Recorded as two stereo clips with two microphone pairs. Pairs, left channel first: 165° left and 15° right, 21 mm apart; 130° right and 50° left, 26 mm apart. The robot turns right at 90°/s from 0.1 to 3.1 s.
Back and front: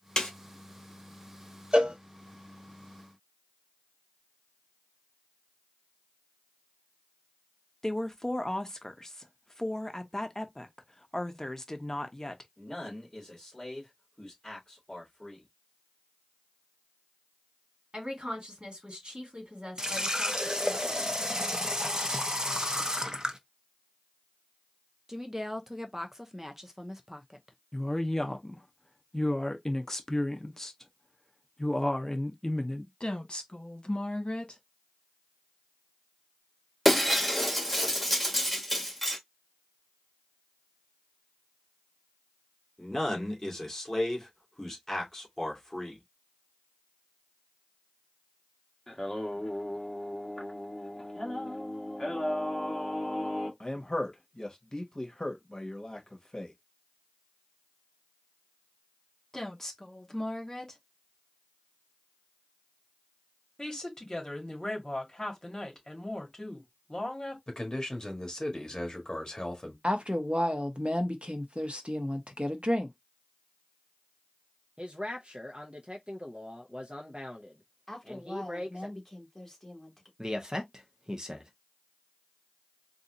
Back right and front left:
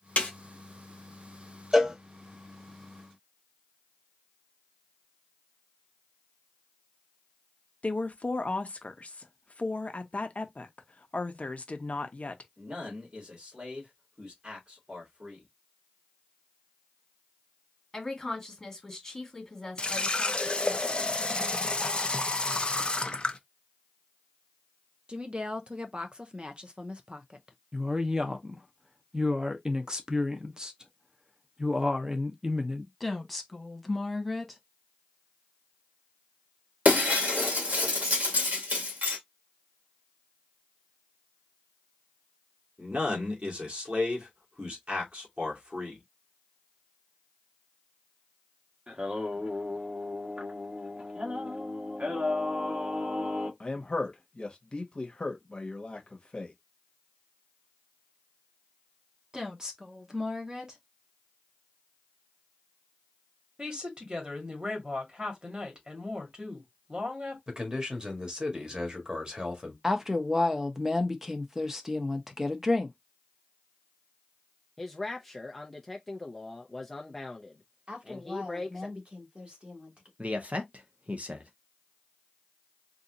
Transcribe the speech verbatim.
They were four Oscars, for at that epoch Arthur's did not yet. None is a slave whose acts are free. Every consciousness was chiefly possessed by the Jimmy Dale took a box of matches from his pocket. You are young. You are inexperienced. You are in imminent... Don't scold, Margaret. None is a slave whose acts are free. Hello. Hello. Hello. I am hurt, yes, deeply hurt by your lack of faith. Don't scold, Margaret. They sit together in the Rehbock half the night and more too, long after the conditions in the cities as regards health and... After a while, the man became thirsty and went to get a drink. His rapture on detecting the law was unbounded. After and a while, the man became thirsty and went to get... The effect, he said.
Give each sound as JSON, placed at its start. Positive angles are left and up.
{"t": 0.2, "sound": "a snare drum", "azimuth_deg": -155, "distance_m": 1.4}
{"t": 1.7, "sound": "a cowbell", "azimuth_deg": -30, "distance_m": 1.0}
{"t": 7.8, "sound": "a woman speaking", "azimuth_deg": -135, "distance_m": 0.7}
{"t": 12.6, "sound": "a man speaking", "azimuth_deg": 90, "distance_m": 2.0}
{"t": 17.9, "sound": "a woman speaking", "azimuth_deg": -45, "distance_m": 1.5}
{"t": 19.8, "sound": "a running tap", "azimuth_deg": -70, "distance_m": 0.6}
{"t": 25.1, "sound": "a woman speaking", "azimuth_deg": 45, "distance_m": 0.5}
{"t": 27.7, "sound": "a woman speaking", "azimuth_deg": 105, "distance_m": 0.7}
{"t": 33.0, "sound": "a woman speaking", "azimuth_deg": 145, "distance_m": 1.1}
{"t": 36.9, "sound": "breaking glass", "azimuth_deg": 70, "distance_m": 1.7}
{"t": 42.8, "sound": "a man speaking", "azimuth_deg": 90, "distance_m": 1.8}
{"t": 48.9, "sound": "singing", "azimuth_deg": 95, "distance_m": 1.3}
{"t": 53.6, "sound": "a man speaking", "azimuth_deg": -160, "distance_m": 1.0}
{"t": 59.3, "sound": "a woman speaking", "azimuth_deg": 100, "distance_m": 1.1}
{"t": 63.6, "sound": "a woman speaking", "azimuth_deg": 105, "distance_m": 1.8}
{"t": 67.5, "sound": "a man speaking", "azimuth_deg": 110, "distance_m": 1.4}
{"t": 69.8, "sound": "a woman speaking", "azimuth_deg": -20, "distance_m": 0.8}
{"t": 74.8, "sound": "a man speaking", "azimuth_deg": -40, "distance_m": 0.6}
{"t": 77.9, "sound": "a woman speaking", "azimuth_deg": 90, "distance_m": 1.7}
{"t": 80.2, "sound": "a man speaking", "azimuth_deg": 40, "distance_m": 0.7}